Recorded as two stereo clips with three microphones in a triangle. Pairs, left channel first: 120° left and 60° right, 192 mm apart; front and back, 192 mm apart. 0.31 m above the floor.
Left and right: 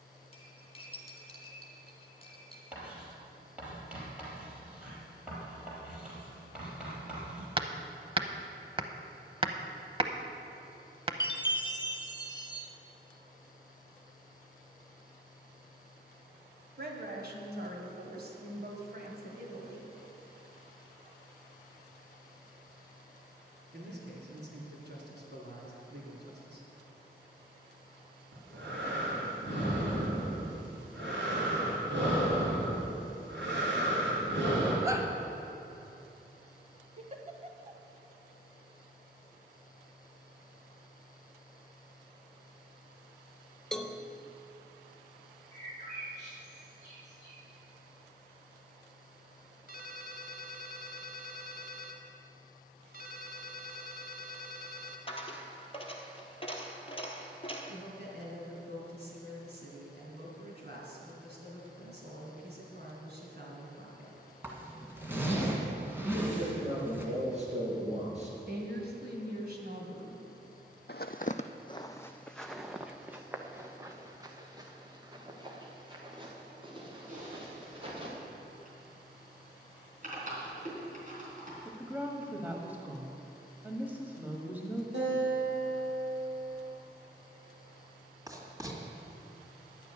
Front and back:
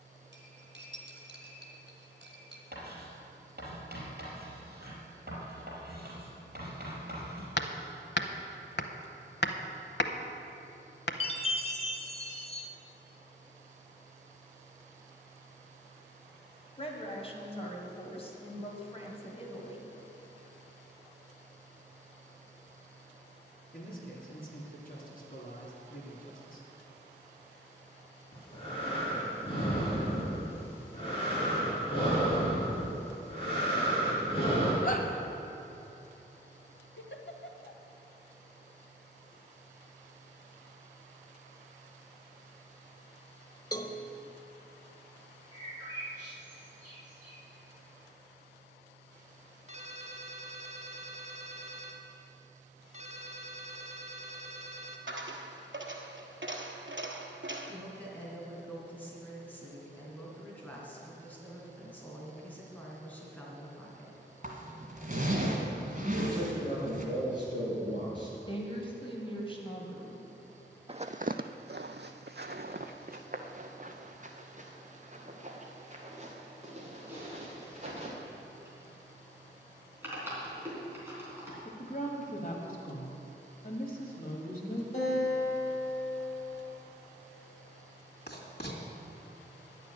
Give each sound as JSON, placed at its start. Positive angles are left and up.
{"t": 0.3, "sound": "cutlery clinking", "azimuth_deg": 175, "distance_m": 2.0}
{"t": 2.7, "sound": "writing", "azimuth_deg": -145, "distance_m": 4.5}
{"t": 7.6, "sound": "hammering", "azimuth_deg": 0, "distance_m": 0.8}
{"t": 11.2, "sound": "a chime", "azimuth_deg": 50, "distance_m": 0.9}
{"t": 16.8, "sound": "a woman speaking", "azimuth_deg": -50, "distance_m": 1.9}
{"t": 23.7, "sound": "a man speaking", "azimuth_deg": -40, "distance_m": 3.0}
{"t": 28.3, "sound": "breathing", "azimuth_deg": -60, "distance_m": 4.5}
{"t": 34.8, "sound": "a shout", "azimuth_deg": 10, "distance_m": 1.5}
{"t": 37.0, "sound": "a giggle", "azimuth_deg": -5, "distance_m": 0.9}
{"t": 43.7, "sound": "a cowbell", "azimuth_deg": 35, "distance_m": 0.7}
{"t": 45.5, "sound": "a bird", "azimuth_deg": -110, "distance_m": 4.5}
{"t": 49.7, "sound": "a ringtone", "azimuth_deg": 145, "distance_m": 1.5}
{"t": 55.1, "sound": "a dropped coin", "azimuth_deg": 180, "distance_m": 1.3}
{"t": 57.7, "sound": "a woman speaking", "azimuth_deg": -80, "distance_m": 3.0}
{"t": 64.4, "sound": "a zipper", "azimuth_deg": -140, "distance_m": 1.8}
{"t": 66.0, "sound": "a man speaking", "azimuth_deg": -115, "distance_m": 5.0}
{"t": 68.5, "sound": "a woman speaking", "azimuth_deg": -55, "distance_m": 2.5}
{"t": 70.9, "sound": "footsteps", "azimuth_deg": 130, "distance_m": 0.6}
{"t": 77.1, "sound": "typing on a keyboard", "azimuth_deg": -105, "distance_m": 4.0}
{"t": 81.7, "sound": "a woman speaking", "azimuth_deg": 20, "distance_m": 1.4}
{"t": 84.9, "sound": "a guitar", "azimuth_deg": -55, "distance_m": 5.0}
{"t": 88.3, "sound": "writing", "azimuth_deg": 10, "distance_m": 2.0}